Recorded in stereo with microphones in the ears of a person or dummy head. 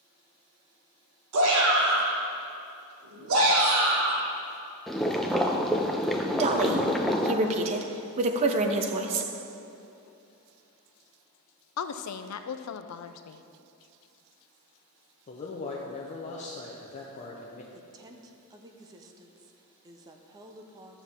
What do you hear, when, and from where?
1.3 s a shout: 80° right, 2.5 m
4.9 s boiling: centre (ahead or behind), 0.6 m
6.3 s a woman speaking: 35° right (ahead or behind), 0.8 m
11.8 s a woman speaking: 80° left, 0.6 m
15.3 s a man speaking: 30° left (ahead or behind), 0.8 m
17.7 s a woman speaking: 20° right (ahead or behind), 0.7 m